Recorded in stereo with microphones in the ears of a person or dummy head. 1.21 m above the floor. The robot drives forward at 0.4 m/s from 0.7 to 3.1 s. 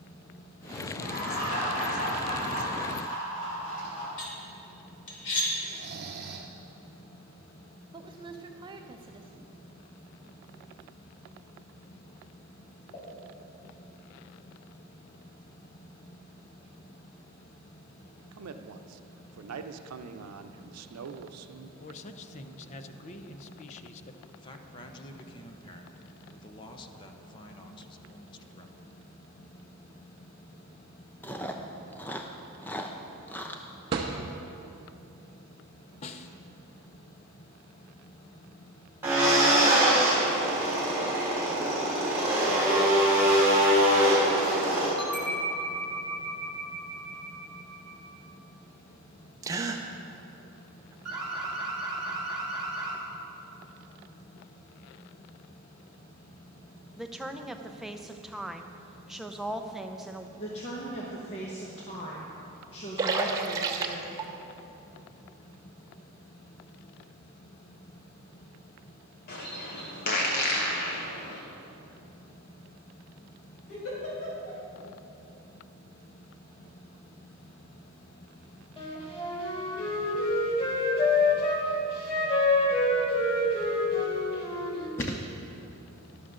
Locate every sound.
0.9 s laughter: 50° left (ahead or behind), 2.5 m; by 4.1 s 40° left (ahead or behind), 3 m
4.2 s cutlery clinking: 75° left (ahead or behind), 3 m
5.7 s snoring: 45° right (ahead or behind), 0.8 m
7.9 s a woman speaking: 25° right (ahead or behind), 0.8 m
12.9 s a pop: 35° left (ahead or behind), 3.5 m
18.3 s a man speaking: 85° right, 0.7 m
21.8 s a man speaking: 40° left (ahead or behind), 0.7 m
24.4 s a man speaking: 20° left (ahead or behind), 0.9 m
31.2 s chewing: 5° left (ahead or behind), 0.6 m
33.9 s a thud: 20° right (ahead or behind), 0.6 m
36.0 s a snare drum: 40° left (ahead or behind), 0.7 m
39.0 s a drill: 10° right (ahead or behind), 3.5 m
45.0 s a bell: centre (ahead or behind), 3 m
49.4 s a gasp: 15° right (ahead or behind), 0.6 m
51.0 s an alarm: 5° right (ahead or behind), 3 m
57.0 s a woman speaking: centre (ahead or behind), 0.6 m
60.4 s a woman speaking: 35° left (ahead or behind), 1.3 m
63.0 s a splash: 15° right (ahead or behind), 0.9 m
69.3 s a bird: 55° left (ahead or behind), 1.4 m
73.7 s a giggle: 80° left, 3.5 m
78.8 s a flute: 30° left (ahead or behind), 2 m
85.0 s a thud: 20° left (ahead or behind), 0.5 m